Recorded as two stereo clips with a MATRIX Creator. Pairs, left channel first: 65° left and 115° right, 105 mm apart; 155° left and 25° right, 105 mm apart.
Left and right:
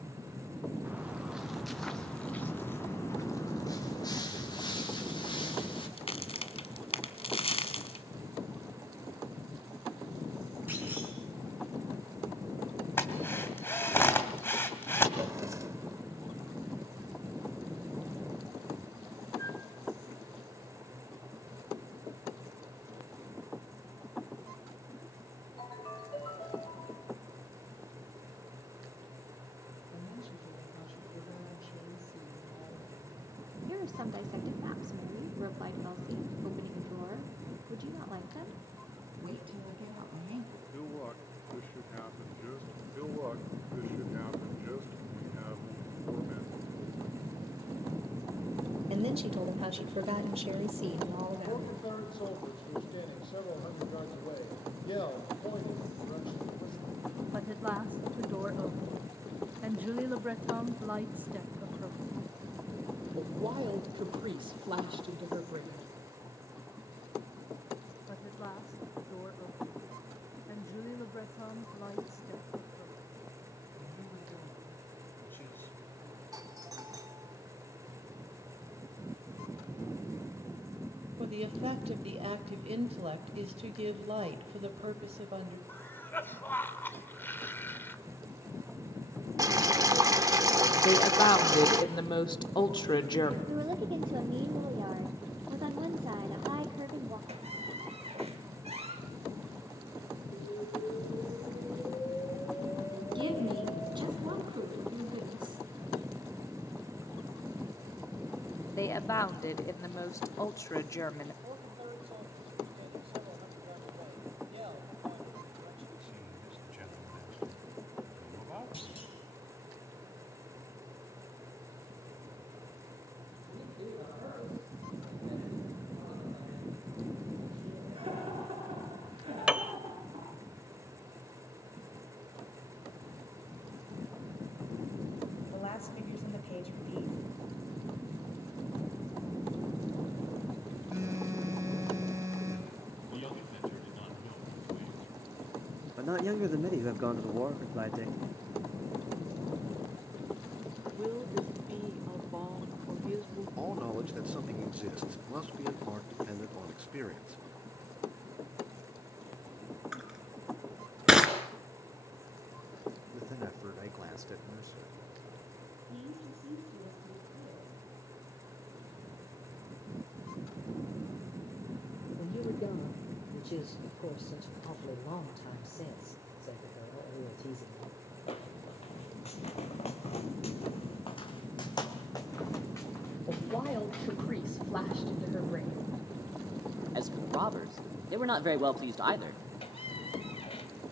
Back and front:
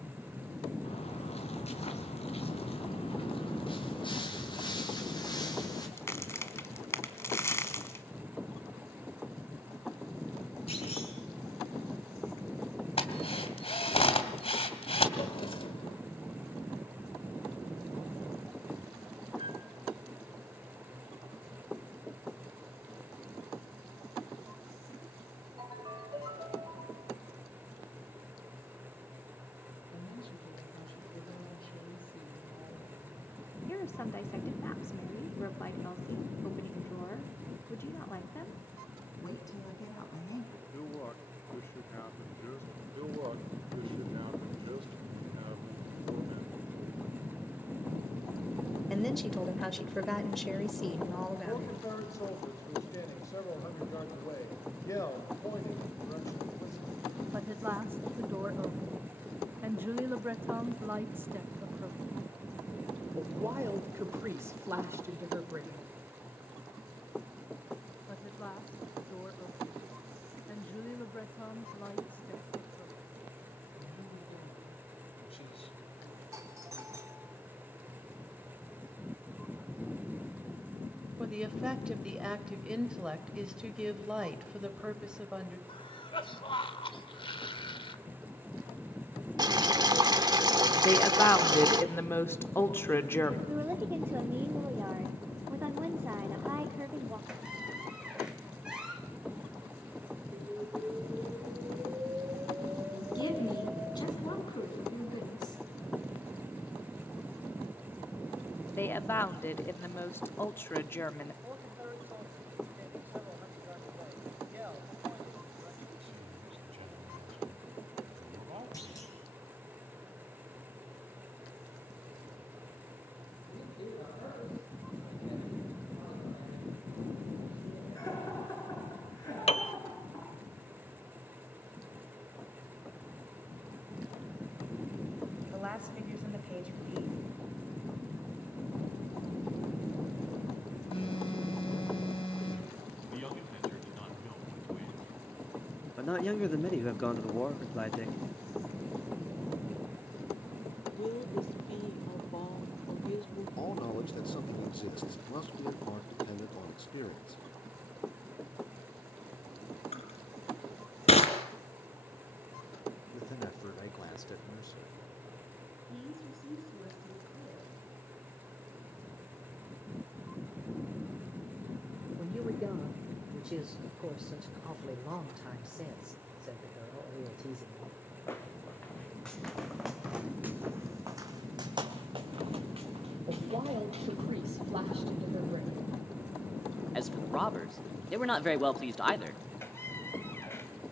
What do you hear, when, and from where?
0.8 s footsteps: 175° left, 2.5 m; by 5.9 s 105° left, 5.5 m
6.0 s a crack: 95° left, 1.6 m
10.7 s a clunk: 175° left, 7 m
13.0 s a drill: 135° left, 2.5 m
15.2 s a drawer: 175° right, 1.3 m
19.4 s a flute: 5° left, 4 m
25.6 s a ringtone: 25° left, 4.5 m
29.9 s a woman speaking: 120° left, 9.5 m
33.7 s a woman speaking: 145° right, 1.6 m
39.2 s a woman speaking: 145° right, 5 m
40.7 s a man speaking: 120° left, 0.9 m
43.0 s a man speaking: 45° right, 2.0 m
48.9 s a woman speaking: 115° right, 2 m
51.5 s a man speaking: 100° left, 3 m
57.3 s a woman speaking: 60° right, 0.7 m
63.2 s a woman speaking: 85° right, 2 m
68.1 s a woman speaking: 95° left, 0.6 m
73.8 s a man speaking: 135° left, 4 m
76.3 s a doorbell: 70° right, 2.5 m
81.2 s a woman speaking: 105° right, 2 m
85.7 s a cough: 135° left, 2.5 m
89.4 s boiling: 60° right, 1.2 m
90.8 s a woman speaking: 95° left, 1.6 m
93.5 s a woman speaking: 85° right, 1.0 m
97.3 s a squeak: 105° right, 2.5 m
100.3 s an explosion: 50° left, 4.5 m
102.9 s a woman speaking: 155° right, 6.5 m
108.8 s a woman speaking: 105° left, 0.9 m
111.4 s a man speaking: 95° right, 3 m
116.0 s a man speaking: 35° right, 3.5 m
118.7 s a clunk: 100° left, 5.5 m
123.5 s a man speaking: 160° right, 9 m
128.0 s laughter: 145° right, 7.5 m
129.5 s a piano: 165° left, 0.9 m
135.5 s a woman speaking: 55° left, 3.5 m
140.9 s a phone buzzing: 175° right, 4.5 m
143.1 s a man speaking: 75° left, 5.5 m
146.0 s a man speaking: 135° right, 0.7 m
151.0 s a woman speaking: 175° left, 1.3 m
153.6 s a man speaking: 170° left, 1.1 m
159.9 s crushing: 165° left, 2.5 m
163.1 s a man speaking: 165° right, 1.3 m
165.9 s a woman speaking: 110° right, 8 m
172.2 s a man speaking: 55° left, 1.5 m
178.3 s footsteps: 90° left, 2.5 m; by 184.2 s 10° right, 3 m
183.3 s a woman speaking: 5° right, 3 m
186.9 s a man speaking: 115° right, 0.8 m
189.6 s a squeak: 90° left, 1.7 m